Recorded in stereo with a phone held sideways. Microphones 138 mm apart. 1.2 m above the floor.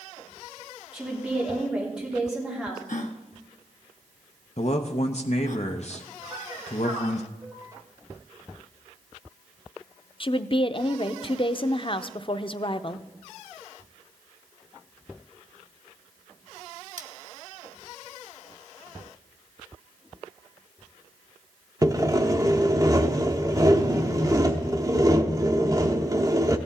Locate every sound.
0.9 s a woman speaking: 5° right (ahead or behind), 3.5 m
2.9 s a gasp: 65° left (ahead or behind), 1.1 m
4.6 s a man speaking: 55° left (ahead or behind), 0.8 m
6.2 s a man speaking: 20° right (ahead or behind), 6 m
10.2 s a woman speaking: 40° left (ahead or behind), 0.6 m
17.0 s cutlery clinking: 60° right (ahead or behind), 0.8 m
21.8 s sawing: 25° right (ahead or behind), 0.8 m